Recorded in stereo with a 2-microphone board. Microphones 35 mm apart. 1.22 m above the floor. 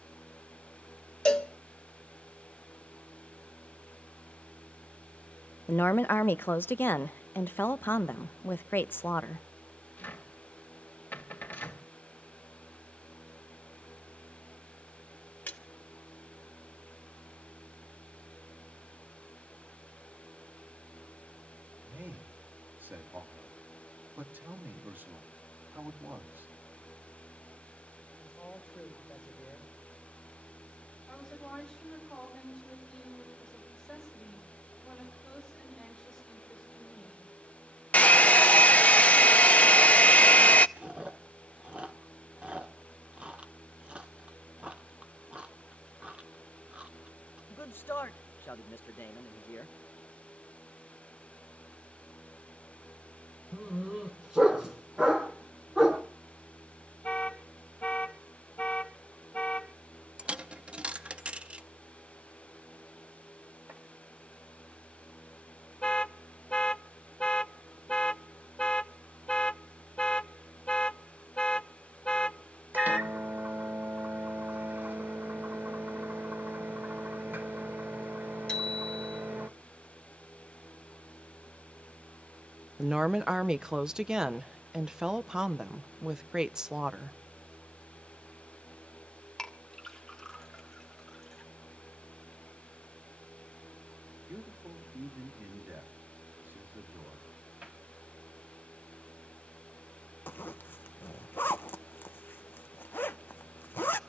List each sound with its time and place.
1.2 s a cowbell: 25° left (ahead or behind), 1.1 m
5.7 s a woman speaking: 75° left (ahead or behind), 0.5 m
10.0 s a cupboard door: 85° left, 2.0 m
15.5 s a splash: 65° left (ahead or behind), 1.3 m
21.9 s a man speaking: 70° right (ahead or behind), 2.5 m
28.2 s a man speaking: 30° left (ahead or behind), 4.5 m
31.1 s a woman speaking: 15° left (ahead or behind), 9 m
37.9 s a hair dryer: 45° left (ahead or behind), 0.6 m
40.8 s chewing: 35° right (ahead or behind), 1.2 m
47.5 s a man speaking: 85° left, 0.7 m
53.5 s a dog barking: 15° right (ahead or behind), 5 m
57.0 s an alarm: 45° left (ahead or behind), 3 m
60.2 s a dropped coin: 35° right (ahead or behind), 0.7 m
63.7 s chopping: 80° right, 4 m
65.8 s an alarm: 30° left (ahead or behind), 0.6 m
72.7 s a microwave: 70° right (ahead or behind), 1.3 m
78.5 s a bicycle bell: 25° left (ahead or behind), 4 m
82.8 s a woman speaking: 20° right (ahead or behind), 0.5 m
89.4 s a clink: 20° left (ahead or behind), 1.5 m
94.3 s a man speaking: 65° right (ahead or behind), 3 m
97.6 s a cupboard door: 20° right (ahead or behind), 6.5 m
100.3 s a zipper: 70° left (ahead or behind), 0.5 m